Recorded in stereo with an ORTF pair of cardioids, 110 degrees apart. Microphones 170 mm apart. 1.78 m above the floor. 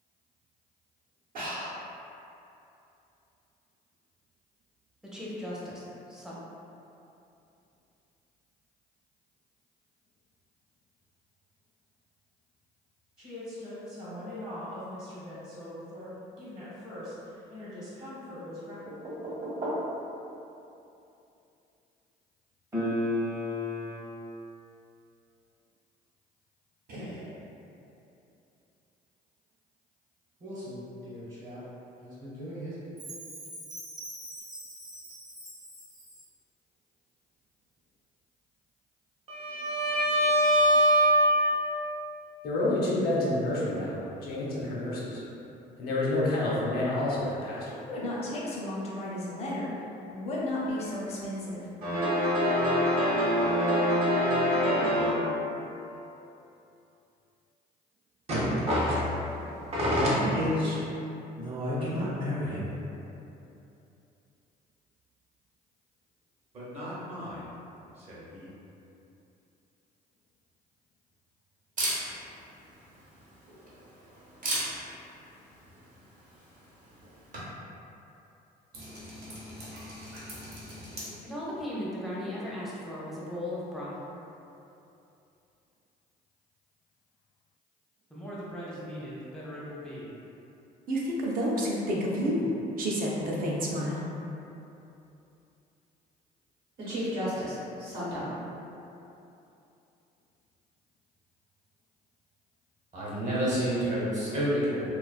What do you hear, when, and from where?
1.4 s breathing: 55° right, 0.9 m
5.0 s a woman speaking: 5° right, 0.6 m
13.2 s a woman speaking: 45° right, 1.2 m
18.9 s knocking: 55° right, 1.0 m
22.7 s a piano: 15° right, 0.7 m
26.9 s a gunshot: 70° right, 0.9 m
30.4 s a man speaking: 45° right, 1.2 m
33.0 s a chime: 20° right, 0.8 m
39.3 s a violin: 40° right, 0.5 m
42.4 s a man speaking: 60° left, 0.7 m
47.8 s a woman speaking: 40° left, 0.6 m
51.8 s a piano: 55° right, 0.9 m
58.3 s a rattle: 40° right, 0.6 m
60.2 s a man speaking: 30° right, 0.9 m
66.5 s a man speaking: 40° right, 0.8 m
71.8 s a camera shutter: 50° right, 0.8 m
78.7 s dripping: 70° right, 1.1 m
81.2 s a woman speaking: straight ahead, 0.6 m
88.1 s a man speaking: 5° left, 0.6 m
90.9 s a woman speaking: 55° right, 0.5 m
96.8 s a woman speaking: 65° right, 1.0 m
102.9 s a man speaking: 45° right, 1.1 m